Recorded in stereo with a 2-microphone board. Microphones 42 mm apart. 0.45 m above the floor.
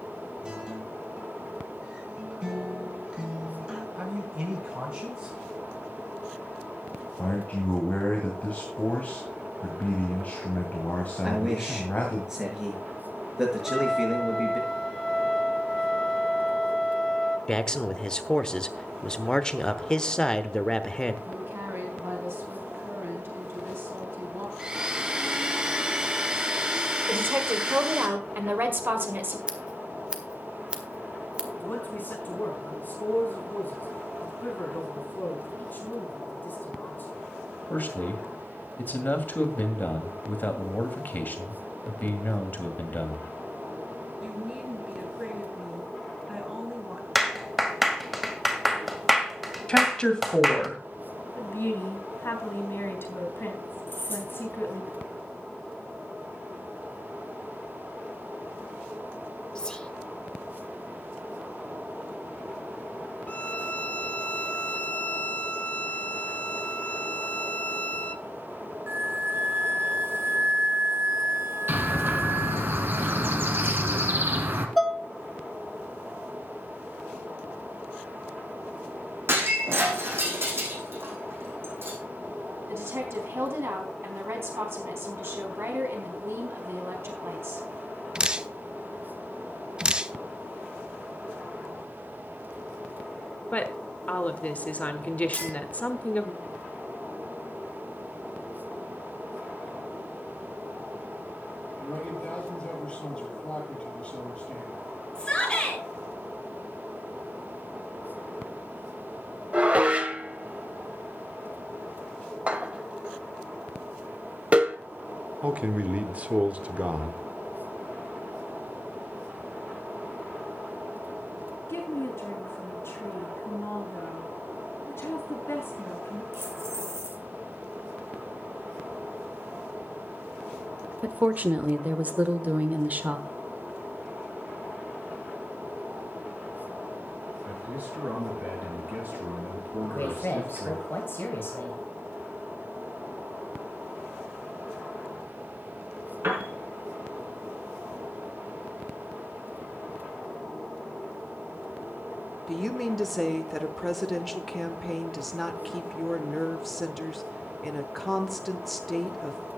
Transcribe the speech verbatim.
Have you any conscience? Aren't you aware that this force would be the instrument of our salvation? I wish, rather said he, that the chilly feeling would be... Jackson, with his forces, was marching up his side of the Rappahannock. Carried by the swift current into this salty water. The detective pulled it out, and the red spots in it. Once we set to work, scores of voices quivered over the floor with each movement of the distant monster. Firstly, it's enough to have been done without the mortification of being known to have been done. You needn't be afraid of me. I only want... Chapter four. The beauty, happily married to her prince, went secretly... The detective held it out, and the red spots on it seemed to show brighter in the gleam of the electric lights. But all of this is on condition that something of... Running thousands of our sons are flocking to this understanding. Stop it! How can we lead souls to God? Give me a drink from the tree, Camaldo, which has the best milk. But fortunately, there was little doing in the shop. I placed her on the bed in the guest room and poured her a stiff drink. Spoke quite seriously. Do you mean to say that a presidential campaign does not keep your nerve centers in a constant state of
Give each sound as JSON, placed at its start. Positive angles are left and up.
{"t": 0.4, "sound": "a guitar", "side_deg": -20, "distance_m": 4.0}
{"t": 4.0, "sound": "a man speaking", "side_deg": -45, "distance_m": 2.5}
{"t": 7.2, "sound": "a man speaking", "side_deg": 35, "distance_m": 2.5}
{"t": 11.2, "sound": "a man speaking", "side_deg": -15, "distance_m": 6.0}
{"t": 13.6, "sound": "a trumpet", "side_deg": 10, "distance_m": 1.1}
{"t": 17.5, "sound": "a man speaking", "side_deg": 15, "distance_m": 1.0}
{"t": 21.2, "sound": "a woman speaking", "side_deg": -70, "distance_m": 4.5}
{"t": 24.6, "sound": "a blender", "side_deg": -20, "distance_m": 2.5}
{"t": 27.1, "sound": "a woman speaking", "side_deg": -55, "distance_m": 2.0}
{"t": 29.5, "sound": "scissors", "side_deg": -25, "distance_m": 1.6}
{"t": 31.6, "sound": "a man speaking", "side_deg": 45, "distance_m": 5.0}
{"t": 37.7, "sound": "a man speaking", "side_deg": 45, "distance_m": 2.0}
{"t": 44.2, "sound": "a woman speaking", "side_deg": -20, "distance_m": 3.5}
{"t": 47.1, "sound": "a clap", "side_deg": -5, "distance_m": 2.0}
{"t": 49.7, "sound": "a woman speaking", "side_deg": 20, "distance_m": 2.5}
{"t": 51.4, "sound": "a woman speaking", "side_deg": 65, "distance_m": 4.0}
{"t": 53.9, "sound": "keys jangling", "side_deg": 55, "distance_m": 3.5}
{"t": 59.5, "sound": "whispering", "side_deg": 20, "distance_m": 1.5}
{"t": 63.3, "sound": "a violin", "side_deg": 35, "distance_m": 0.9}
{"t": 68.9, "sound": "a flute", "side_deg": -60, "distance_m": 2.0}
{"t": 71.7, "sound": "a bird", "side_deg": -55, "distance_m": 1.9}
{"t": 74.8, "sound": "dishes clattering", "side_deg": 0, "distance_m": 0.7}
{"t": 79.3, "sound": "breaking glass", "side_deg": -65, "distance_m": 4.0}
{"t": 82.7, "sound": "a woman speaking", "side_deg": -70, "distance_m": 4.0}
{"t": 88.2, "sound": "dripping", "side_deg": -25, "distance_m": 0.6}
{"t": 93.5, "sound": "a woman speaking", "side_deg": 35, "distance_m": 1.3}
{"t": 95.3, "sound": "a clink", "side_deg": 30, "distance_m": 6.0}
{"t": 101.8, "sound": "a man speaking", "side_deg": 25, "distance_m": 9.0}
{"t": 105.2, "sound": "a shout", "side_deg": 25, "distance_m": 8.0}
{"t": 109.5, "sound": "dishes clattering", "side_deg": -30, "distance_m": 1.2}
{"t": 115.4, "sound": "a man speaking", "side_deg": -35, "distance_m": 0.9}
{"t": 121.7, "sound": "a woman speaking", "side_deg": 75, "distance_m": 5.5}
{"t": 126.3, "sound": "keys jangling", "side_deg": -80, "distance_m": 3.5}
{"t": 131.0, "sound": "a woman speaking", "side_deg": -40, "distance_m": 1.1}
{"t": 137.4, "sound": "a man speaking", "side_deg": -50, "distance_m": 7.5}
{"t": 139.8, "sound": "a woman speaking", "side_deg": 60, "distance_m": 2.5}
{"t": 146.2, "sound": "a piano", "side_deg": -75, "distance_m": 5.0}
{"t": 152.5, "sound": "a woman speaking", "side_deg": 0, "distance_m": 0.9}